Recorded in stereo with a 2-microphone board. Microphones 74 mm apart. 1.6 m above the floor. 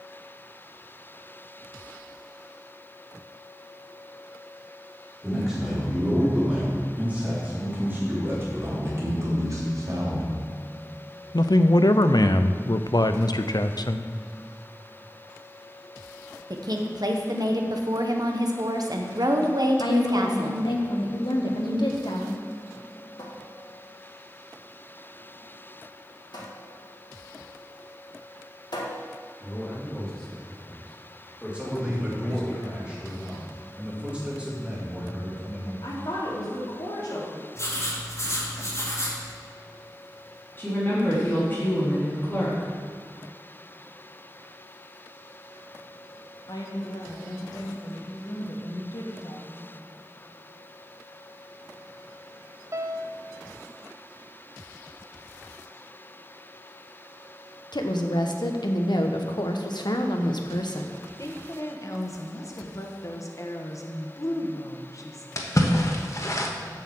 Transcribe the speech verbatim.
The next day, we were all alone and sat smoking cigarettes without making the least sound. Nothing whatever, ma'am, replied Mister Jackson. The king placed the maiden before him on his horse and rode away to his castle. I'm thankful that you learned it when you did die. For someone leave a door crashed or not, and the footsteps of men were heard coming. I thought it was the cordial. She remembered the old pew woman and the clerk. I am glad that you remembered when you did die. Kit was arrested, and the note, of course, was found on his person. Aunt Elsa must have left those arrows in the blue room, she said.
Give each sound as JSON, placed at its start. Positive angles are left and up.
{"t": 5.2, "sound": "a man speaking", "side_deg": 0, "distance_m": 3.5}
{"t": 11.3, "sound": "a man speaking", "side_deg": 65, "distance_m": 0.5}
{"t": 16.5, "sound": "a woman speaking", "side_deg": -60, "distance_m": 1.1}
{"t": 19.8, "sound": "a woman speaking", "side_deg": 85, "distance_m": 1.5}
{"t": 23.2, "sound": "a cupboard door", "side_deg": 70, "distance_m": 1.5}
{"t": 29.4, "sound": "a man speaking", "side_deg": 10, "distance_m": 2.5}
{"t": 31.5, "sound": "a man speaking", "side_deg": -15, "distance_m": 2.5}
{"t": 35.8, "sound": "a woman speaking", "side_deg": 70, "distance_m": 3.0}
{"t": 37.5, "sound": "writing", "side_deg": 40, "distance_m": 2.0}
{"t": 40.6, "sound": "a woman speaking", "side_deg": 30, "distance_m": 3.5}
{"t": 46.5, "sound": "a woman speaking", "side_deg": 65, "distance_m": 1.8}
{"t": 52.7, "sound": "a piano", "side_deg": -40, "distance_m": 0.5}
{"t": 57.7, "sound": "a woman speaking", "side_deg": 75, "distance_m": 1.0}
{"t": 60.9, "sound": "a woman speaking", "side_deg": 45, "distance_m": 1.2}
{"t": 65.4, "sound": "a splash", "side_deg": 45, "distance_m": 1.1}